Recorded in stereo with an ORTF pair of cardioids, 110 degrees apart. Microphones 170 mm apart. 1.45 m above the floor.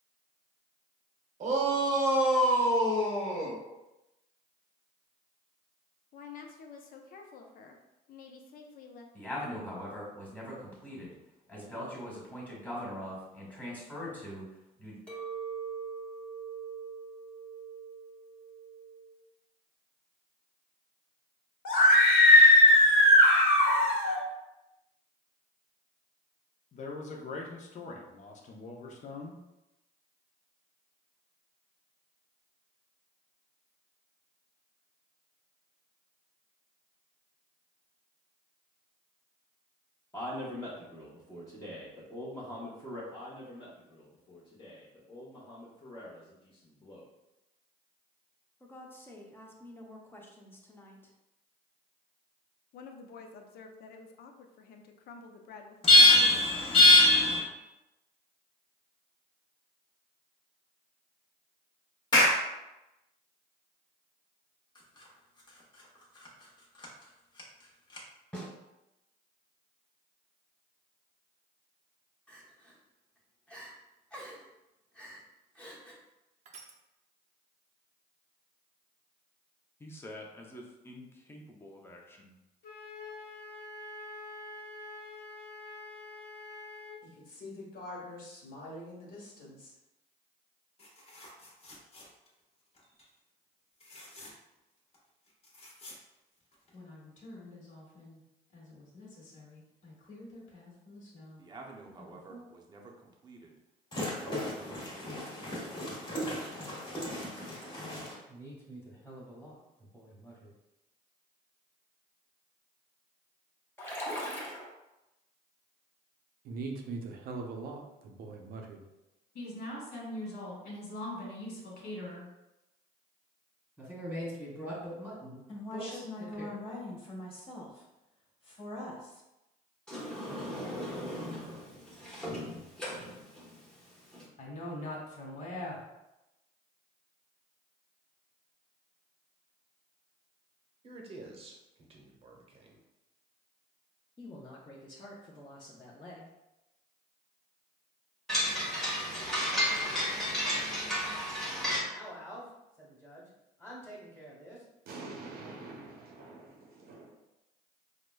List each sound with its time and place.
1.4 s a shout: 45° right, 0.8 m; by 3.6 s 45° left, 1.1 m
6.1 s a woman speaking: 60° left, 0.6 m
9.2 s a man speaking: 10° left, 1.6 m
15.1 s a clink: 5° left, 1.1 m
21.6 s a scream: 60° left, 1.2 m
26.7 s a man speaking: 45° left, 0.6 m
40.1 s a man speaking: 20° left, 1.0 m
43.1 s a man speaking: 25° left, 0.8 m
48.6 s a woman speaking: 10° left, 0.7 m
52.7 s a woman speaking: 65° left, 0.5 m
55.8 s an alarm: 35° left, 0.9 m
62.1 s a clap: 25° left, 1.3 m
64.8 s scissors: 25° left, 0.9 m
68.3 s a snare drum: 10° left, 1.5 m
72.3 s crying: 5° left, 0.9 m
76.5 s crushing: 45° right, 0.6 m
79.8 s a man speaking: 15° left, 0.6 m
82.6 s a flute: 70° left, 1.1 m
87.0 s a woman speaking: 60° left, 1.4 m
90.8 s tearing paper: 35° left, 1.1 m
96.7 s a woman speaking: 50° left, 1.4 m
101.4 s a man speaking: 25° right, 0.6 m
103.9 s a rattle: 25° left, 1.4 m
108.3 s a man speaking: 15° left, 1.5 m
113.8 s a splash: 15° left, 1.4 m
116.5 s a man speaking: 65° right, 0.6 m
119.3 s a woman speaking: 65° left, 1.6 m
123.8 s a man speaking: straight ahead, 1.4 m
125.5 s a woman speaking: 35° left, 1.2 m
129.9 s a sliding door: 5° left, 0.9 m
134.4 s a man speaking: 50° left, 1.4 m
140.8 s a man speaking: 35° right, 0.8 m
144.2 s a man speaking: 25° left, 0.6 m
148.3 s a chime: straight ahead, 1.1 m
151.9 s a man speaking: 15° left, 1.4 m
154.8 s an explosion: 70° right, 0.8 m